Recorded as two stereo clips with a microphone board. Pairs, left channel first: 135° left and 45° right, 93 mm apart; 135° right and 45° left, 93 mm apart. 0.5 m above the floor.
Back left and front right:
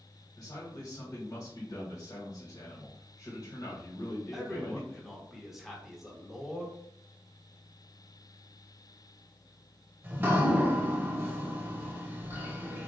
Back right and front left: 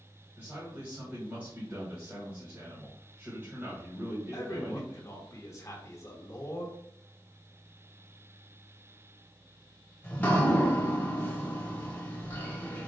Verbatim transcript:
Decidedly, something must be done to silence this animal, should it turn out he really did do Everyone anything. cannot be as happy as a lord.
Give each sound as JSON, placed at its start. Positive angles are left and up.
{"t": 0.4, "sound": "a man speaking", "azimuth_deg": 105, "distance_m": 1.7}
{"t": 4.3, "sound": "a man speaking", "azimuth_deg": -130, "distance_m": 1.2}
{"t": 10.0, "sound": "dripping", "azimuth_deg": -85, "distance_m": 1.1}